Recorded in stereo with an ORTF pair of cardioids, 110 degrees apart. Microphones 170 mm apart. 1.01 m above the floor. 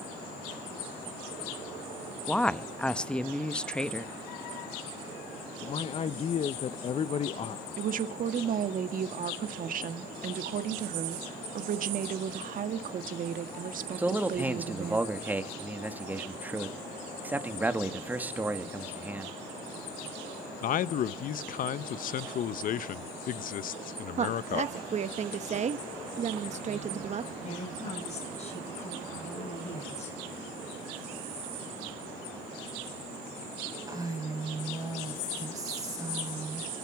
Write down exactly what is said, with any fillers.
Why? Asked the amused trader. My idea is that everybody ought. It was recorded by a lady of our profession, and according to her, originated with a highly cultivated and respected. So little pains do the vulgar take in the investigation of truth, accepting readily the first story that comes to hand. Neither of these kinds of centralization exists in America. Huh, that's a queer thing to say, remonstrated the bluff.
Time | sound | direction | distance
2.3 | a woman speaking | 5° left | 0.9 m
5.6 | a man speaking | 35° left | 0.5 m
7.8 | a woman speaking | 50° right | 1.6 m
14.0 | a man speaking | 10° right | 1.8 m
20.6 | a man speaking | 50° left | 0.7 m
24.2 | a woman speaking | 40° right | 0.9 m
27.4 | a woman speaking | 35° left | 7.5 m
33.9 | a woman speaking | 20° right | 7.5 m